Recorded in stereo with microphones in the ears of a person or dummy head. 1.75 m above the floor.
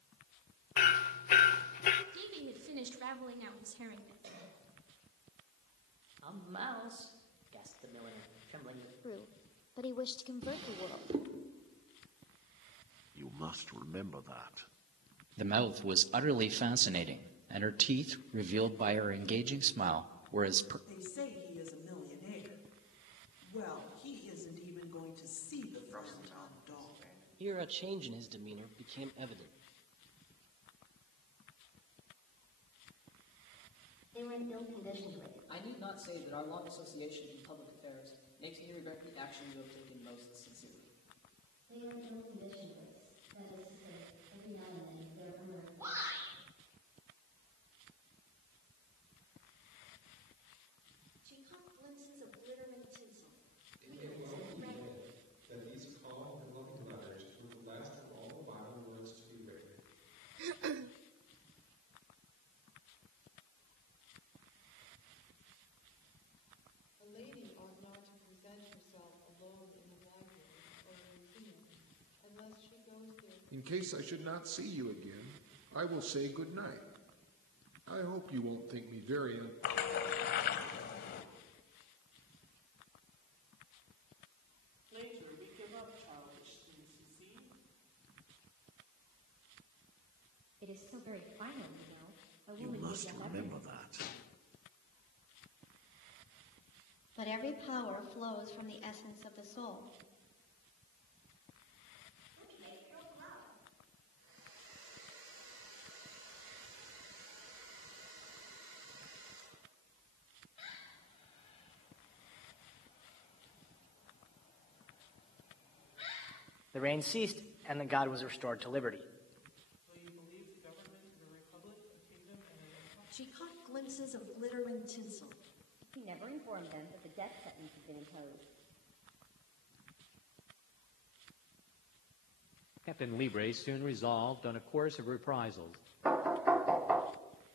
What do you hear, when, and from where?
0.8 s hammering: 40° left (ahead or behind), 0.9 m
2.1 s a woman speaking: 75° right (ahead or behind), 2.5 m
4.2 s a cough: 60° right (ahead or behind), 9 m
6.2 s a man speaking: 35° right (ahead or behind), 3 m
9.0 s a woman speaking: 25° left (ahead or behind), 0.8 m
10.4 s a drawer: 30° right (ahead or behind), 2 m
13.2 s a man speaking: 15° right (ahead or behind), 0.6 m
15.4 s a man speaking: 40° right (ahead or behind), 0.9 m
20.9 s a woman speaking: 70° left (ahead or behind), 4 m
25.9 s a man speaking: centre (ahead or behind), 4 m
27.4 s a man speaking: 35° right (ahead or behind), 0.9 m
34.1 s a woman speaking: 10° left (ahead or behind), 6 m
35.5 s a man speaking: 30° left (ahead or behind), 4 m
41.7 s a woman speaking: 60° right (ahead or behind), 10 m
45.8 s a shout: 15° right (ahead or behind), 7 m
51.2 s a woman speaking: 50° right (ahead or behind), 5 m
53.8 s a man speaking: 45° right (ahead or behind), 8.5 m
60.4 s throat clearing: 70° right (ahead or behind), 0.6 m
67.0 s a woman speaking: 35° left (ahead or behind), 6.5 m
73.5 s a man speaking: 85° right, 1.3 m
79.6 s a splash: 50° left (ahead or behind), 2.5 m
84.9 s a woman speaking: 35° right (ahead or behind), 5 m
90.6 s a woman speaking: 40° right (ahead or behind), 2 m
92.6 s a man speaking: 55° right (ahead or behind), 1.4 m
94.0 s a gunshot: 50° left (ahead or behind), 1.1 m
97.2 s a woman speaking: 35° left (ahead or behind), 3 m
102.4 s a woman speaking: 85° right, 6.5 m
104.2 s a hair dryer: 75° right (ahead or behind), 9.5 m
110.6 s a bird: 35° left (ahead or behind), 3.5 m
116.7 s a man speaking: 5° left (ahead or behind), 0.9 m
119.9 s a woman speaking: 40° left (ahead or behind), 6 m
123.1 s a woman speaking: 80° left, 4 m
126.0 s a woman speaking: 40° right (ahead or behind), 1.5 m
132.9 s a man speaking: 45° left (ahead or behind), 0.5 m
136.1 s knocking: 10° right (ahead or behind), 0.9 m